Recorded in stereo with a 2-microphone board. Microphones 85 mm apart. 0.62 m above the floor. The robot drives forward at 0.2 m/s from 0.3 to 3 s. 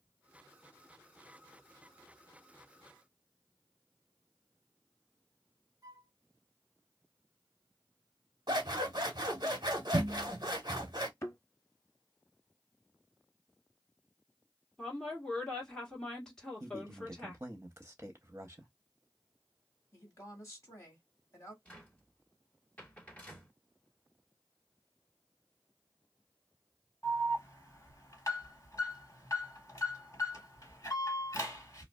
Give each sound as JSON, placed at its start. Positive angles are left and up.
{"t": 5.8, "sound": "a flute", "side_deg": -40, "distance_m": 1.1}
{"t": 8.5, "sound": "scissors", "side_deg": -55, "distance_m": 1.1}
{"t": 11.2, "sound": "a thud", "side_deg": 35, "distance_m": 0.8}
{"t": 14.8, "sound": "a woman speaking", "side_deg": 10, "distance_m": 1.5}
{"t": 16.6, "sound": "a man speaking", "side_deg": -30, "distance_m": 0.6}
{"t": 19.9, "sound": "a woman speaking", "side_deg": 35, "distance_m": 1.6}
{"t": 21.6, "sound": "a cupboard door", "side_deg": 15, "distance_m": 1.8}
{"t": 27.0, "sound": "an alarm", "side_deg": 40, "distance_m": 2.5}